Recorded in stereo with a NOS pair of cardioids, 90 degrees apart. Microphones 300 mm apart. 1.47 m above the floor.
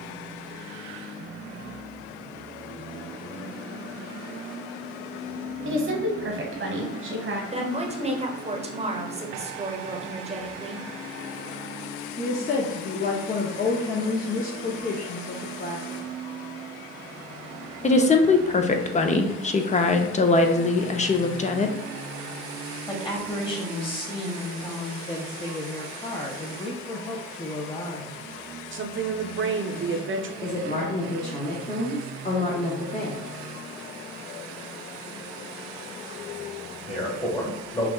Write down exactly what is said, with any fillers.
It is simply perfect, Bunny, she cried. But I'm going to make up for it tomorrow, said the Story-Girl energetically. It is said to be like one of old Henry's misquotations of the classic. It is simply perfect, Bunny, she cried delightedly as she looked at it. Like apparitions seen and found devastated in her car, and wait for help to arrive. Something in the brain of the adventure. Is it Martin of the China films or Martin of the Bank? There are four. Both.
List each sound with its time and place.
5.7 s a woman speaking: 40° right, 1.0 m
7.5 s a woman speaking: 20° right, 0.9 m
12.2 s a woman speaking: 30° left, 0.7 m
17.8 s a woman speaking: 25° left, 0.6 m
22.9 s a woman speaking: 15° left, 1.6 m
25.1 s a woman speaking: 15° left, 0.7 m
28.7 s a woman speaking: 40° right, 0.7 m
30.4 s a woman speaking: 25° left, 1.1 m
36.9 s a man speaking: 25° left, 1.6 m